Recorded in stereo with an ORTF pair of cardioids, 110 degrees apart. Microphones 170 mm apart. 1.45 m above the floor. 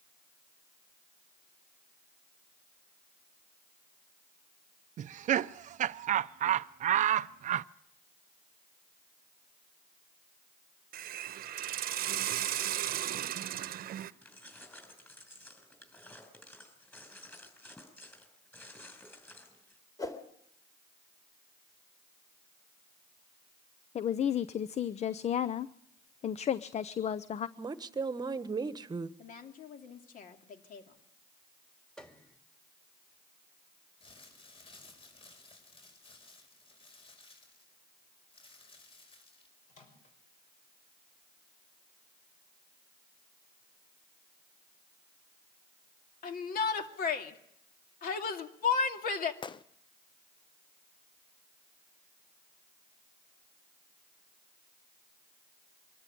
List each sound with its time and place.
5.0 s laughter: 45° right, 0.6 m
10.9 s a hiss: 60° right, 1.0 m
14.2 s keys jangling: 10° left, 6 m
20.0 s a whoosh: 20° left, 3 m
23.9 s a woman speaking: 40° left, 0.6 m
27.6 s a woman speaking: 25° right, 1.3 m
29.2 s a woman speaking: 55° left, 3 m
32.0 s a piano: 5° left, 2 m
34.0 s crumpling: 30° left, 5 m
39.7 s a microwave: 50° left, 5.5 m
46.2 s a shout: 60° left, 2.5 m
49.4 s a gunshot: 30° left, 0.7 m